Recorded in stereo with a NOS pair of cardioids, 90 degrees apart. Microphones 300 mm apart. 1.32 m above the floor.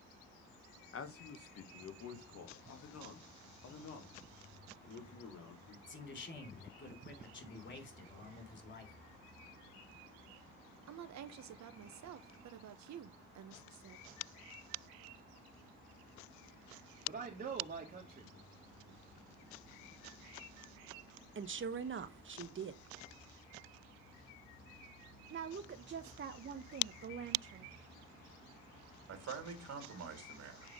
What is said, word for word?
As he was speaking, a voice called, Patagon, Patagon. Looking around, he... It seemed a shame that good equipment should be wasted along with his life. I'm not anxious about myself, but about you, Emerson said. But I know my country. And sure enough, she did. Now look at just that one thing of the lantern. I finally compromised the man.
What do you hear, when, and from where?
0.9 s a man speaking: 45° left, 1.6 m; by 5.8 s 75° left, 4 m
5.9 s a man speaking: 40° left, 3.5 m
10.9 s a woman speaking: 65° right, 1.3 m
17.1 s a man speaking: 30° right, 1.8 m
21.4 s a woman speaking: 40° right, 1.3 m
25.3 s a woman speaking: 40° right, 1.0 m
29.1 s a man speaking: 55° right, 2.5 m